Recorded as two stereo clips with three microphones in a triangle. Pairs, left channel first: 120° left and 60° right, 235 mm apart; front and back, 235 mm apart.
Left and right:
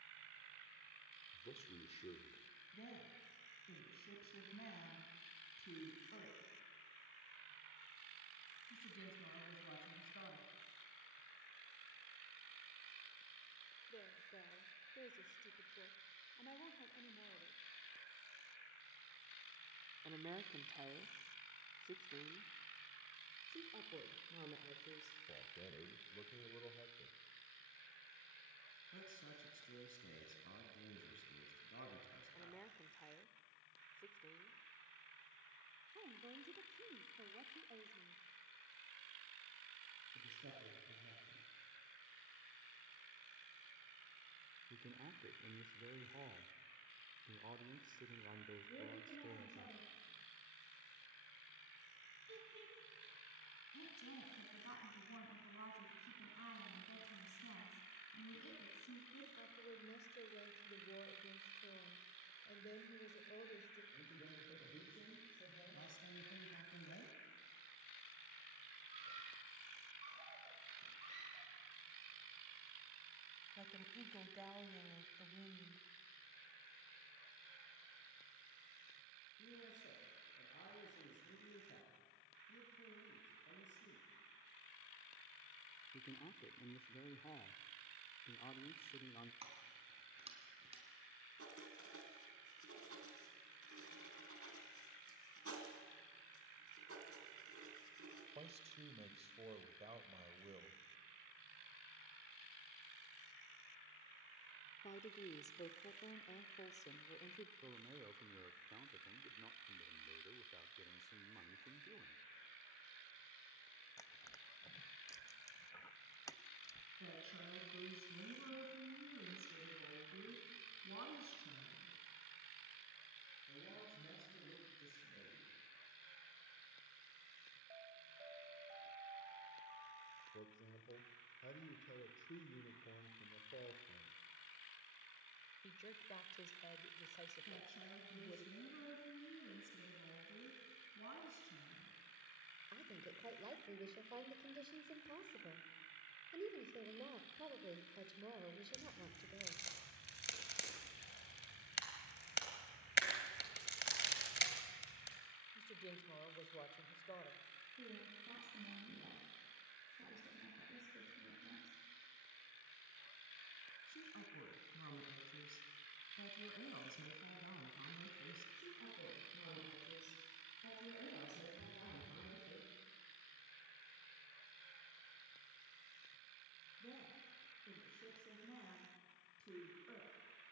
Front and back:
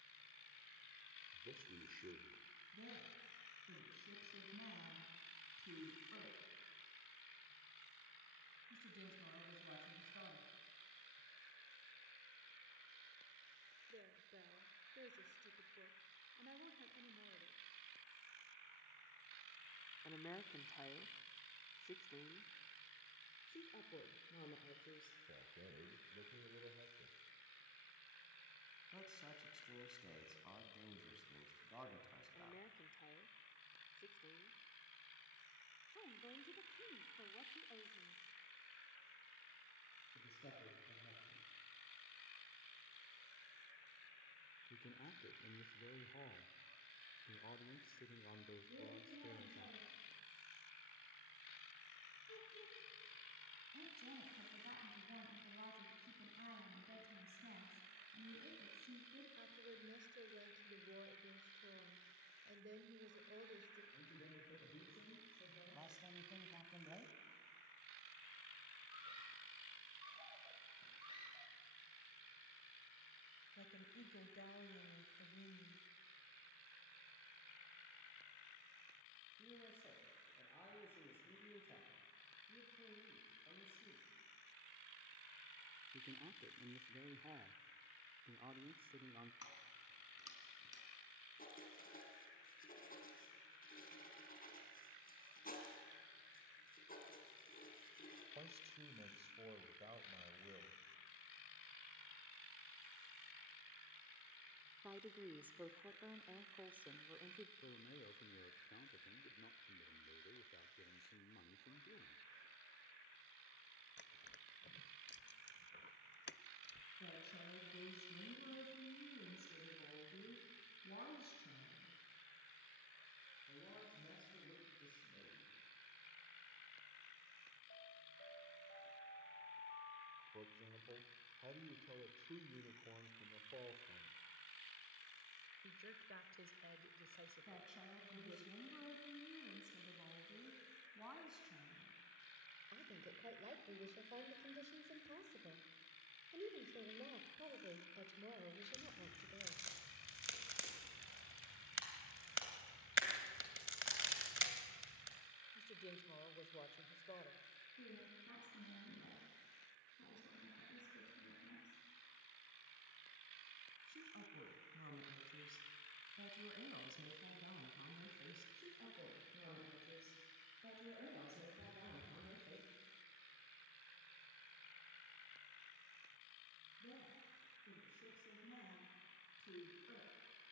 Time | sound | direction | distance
1.3 | a man speaking | 165° left | 1.6 m
2.7 | a woman speaking | 165° left | 5 m
8.7 | a woman speaking | 150° left | 4.5 m
13.9 | a woman speaking | 170° left | 1.2 m
20.0 | a woman speaking | 45° right | 0.8 m
23.5 | a woman speaking | 20° right | 1.4 m
25.3 | a man speaking | 160° right | 1.7 m
28.9 | a man speaking | 95° left | 4 m
32.3 | a woman speaking | 40° left | 0.9 m
36.0 | a woman speaking | 55° right | 1.0 m
40.1 | a man speaking | 45° right | 6 m
44.7 | a man speaking | 25° right | 1.2 m
48.7 | a woman speaking | straight behind | 9 m
52.3 | a giggle | 20° right | 7 m
53.7 | a woman speaking | 135° left | 4 m
59.4 | a woman speaking | 155° left | 2 m
63.9 | a man speaking | 55° left | 8.5 m
65.7 | a man speaking | 95° left | 3 m
68.9 | a scream | 115° right | 2.5 m
73.6 | a woman speaking | 25° left | 2.0 m
79.4 | a man speaking | 80° left | 8 m
85.9 | a man speaking | 150° left | 0.9 m
89.4 | keys jangling | 5° left | 3 m
91.4 | writing | 50° right | 3.5 m
98.3 | a man speaking | 120° right | 1.8 m
104.8 | a woman speaking | 105° left | 1.1 m
107.6 | a man speaking | 10° left | 0.9 m
114.0 | crushing | 45° left | 0.5 m
117.0 | a woman speaking | 45° right | 4.5 m
123.5 | a man speaking | 70° left | 7.5 m
127.7 | an alarm | 10° right | 3 m
130.3 | a man speaking | 120° left | 1.6 m
135.6 | a woman speaking | straight behind | 1.4 m
137.5 | a woman speaking | 95° left | 4 m
142.7 | a woman speaking | 125° right | 2.5 m
148.7 | a crack | 160° left | 2.5 m
155.6 | a woman speaking | 60° left | 1.8 m
157.8 | a woman speaking | straight ahead | 7.5 m
163.9 | a woman speaking | 145° left | 3 m
168.6 | a woman speaking | 130° left | 9.5 m
171.6 | a phone buzzing | 85° right | 1.1 m
176.8 | a woman speaking | 35° left | 7 m